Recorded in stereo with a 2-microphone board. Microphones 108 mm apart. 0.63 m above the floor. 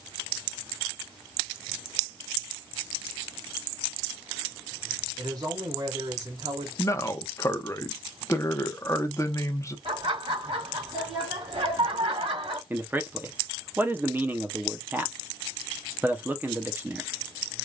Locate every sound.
5.2 s a woman speaking: 40° right (ahead or behind), 1.5 m
6.8 s a man speaking: 30° left (ahead or behind), 0.6 m
9.8 s laughter: 65° right (ahead or behind), 1.9 m
12.7 s a man speaking: 20° right (ahead or behind), 0.6 m